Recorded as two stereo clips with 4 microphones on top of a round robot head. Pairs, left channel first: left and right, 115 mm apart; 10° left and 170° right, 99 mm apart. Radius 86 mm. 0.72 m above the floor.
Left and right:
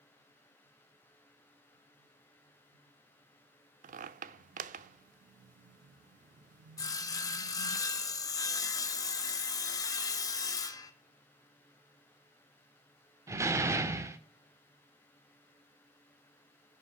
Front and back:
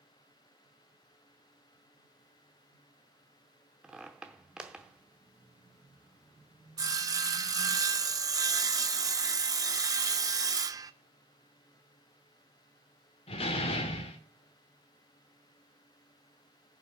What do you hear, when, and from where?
3.8 s a squeak: 85° right, 0.6 m
6.8 s sawing: 145° left, 0.8 m
13.3 s a door slam: 25° right, 1.3 m